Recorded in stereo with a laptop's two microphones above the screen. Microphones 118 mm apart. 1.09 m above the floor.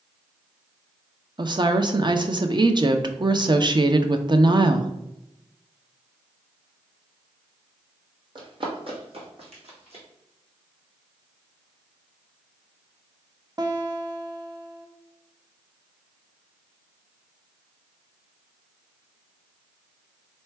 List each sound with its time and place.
1.4 s a woman speaking: 40° right (ahead or behind), 0.6 m
8.3 s running footsteps: 40° right (ahead or behind), 1.5 m; by 10.0 s 55° right (ahead or behind), 2 m
13.6 s a guitar: 35° right (ahead or behind), 0.5 m